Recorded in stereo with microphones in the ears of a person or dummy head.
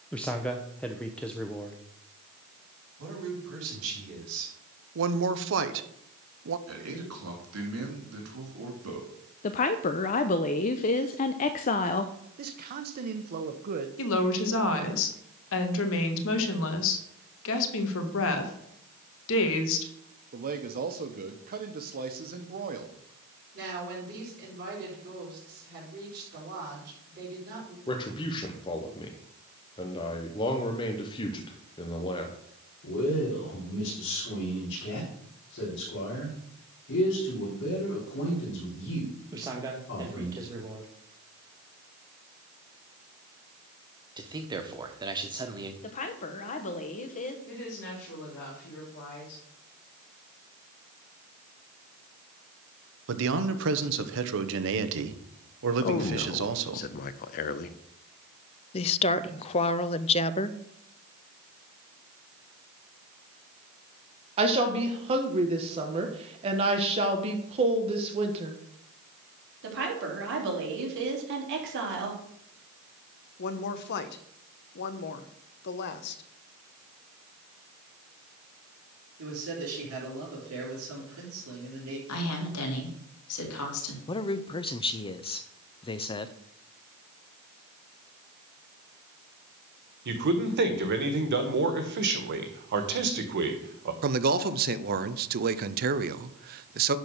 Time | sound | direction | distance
0.1 | a man speaking | 5° left (ahead or behind) | 0.7 m
3.0 | a man speaking | 80° right | 3.5 m
5.0 | a woman speaking | 65° right (ahead or behind) | 0.8 m
6.7 | a man speaking | 85° right | 3 m
9.4 | a woman speaking | 40° left (ahead or behind) | 0.5 m
12.4 | a man speaking | 45° right (ahead or behind) | 0.8 m
14.0 | a woman speaking | 75° left (ahead or behind) | 1.7 m
20.3 | a man speaking | 45° right (ahead or behind) | 1.1 m
23.5 | a woman speaking | 55° right (ahead or behind) | 5 m
27.9 | a man speaking | 25° left (ahead or behind) | 1.0 m
32.8 | a man speaking | 75° left (ahead or behind) | 4 m
39.3 | a man speaking | 20° right (ahead or behind) | 1.3 m
44.2 | a man speaking | 20° right (ahead or behind) | 1.2 m
45.8 | a woman speaking | 40° left (ahead or behind) | 1.3 m
47.5 | a woman speaking | 55° left (ahead or behind) | 2.5 m
53.1 | a man speaking | 65° right (ahead or behind) | 1.1 m
55.8 | a man speaking | 45° left (ahead or behind) | 0.7 m
58.7 | a woman speaking | 30° left (ahead or behind) | 0.5 m
64.4 | a woman speaking | 35° right (ahead or behind) | 1.1 m
69.6 | a woman speaking | 65° right (ahead or behind) | 3.5 m
73.4 | a woman speaking | 60° left (ahead or behind) | 0.9 m
79.2 | a man speaking | 80° right | 4 m
82.1 | a woman speaking | 85° left | 3 m
84.1 | a man speaking | 30° left (ahead or behind) | 0.5 m
90.0 | a man speaking | 55° right (ahead or behind) | 1.5 m
94.0 | a man speaking | 50° right (ahead or behind) | 0.7 m